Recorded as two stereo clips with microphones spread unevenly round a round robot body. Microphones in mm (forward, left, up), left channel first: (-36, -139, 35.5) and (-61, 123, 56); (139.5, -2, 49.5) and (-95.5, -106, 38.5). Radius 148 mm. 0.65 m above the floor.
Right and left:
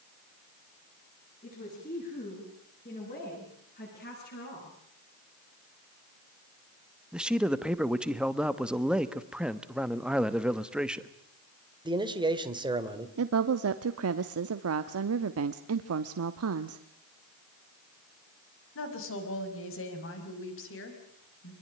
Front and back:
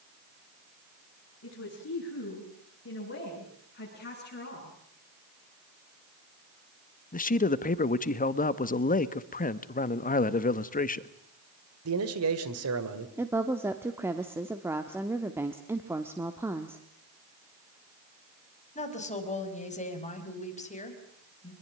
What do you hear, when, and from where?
1.4 s a woman speaking: 15° right, 9.5 m; by 4.7 s 30° right, 10 m
7.1 s a man speaking: 5° left, 1.2 m
11.8 s a man speaking: 170° left, 2 m
13.2 s a woman speaking: 125° left, 1.1 m
18.8 s a woman speaking: 40° right, 5 m